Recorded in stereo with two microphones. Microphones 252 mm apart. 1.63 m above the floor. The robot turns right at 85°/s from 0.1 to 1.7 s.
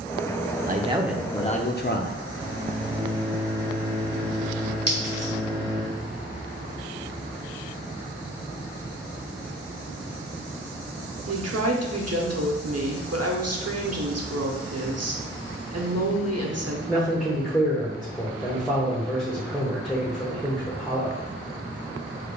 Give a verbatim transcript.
I doubt it, but I will try. He tried to be gentle with me, but I was strange in this world of his, and lonely and sentimental. Nothing can be clearer at this point than the following verses of Homer taken from the hymn to Apollo.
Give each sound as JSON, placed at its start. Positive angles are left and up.
{"t": 0.6, "sound": "a man speaking", "azimuth_deg": -45, "distance_m": 0.6}
{"t": 2.4, "sound": "a microwave", "side_deg": 10, "distance_m": 2.0}
{"t": 4.9, "sound": "a clink", "side_deg": 70, "distance_m": 2.0}
{"t": 11.3, "sound": "a woman speaking", "side_deg": -75, "distance_m": 0.9}
{"t": 16.9, "sound": "a man speaking", "side_deg": 5, "distance_m": 1.0}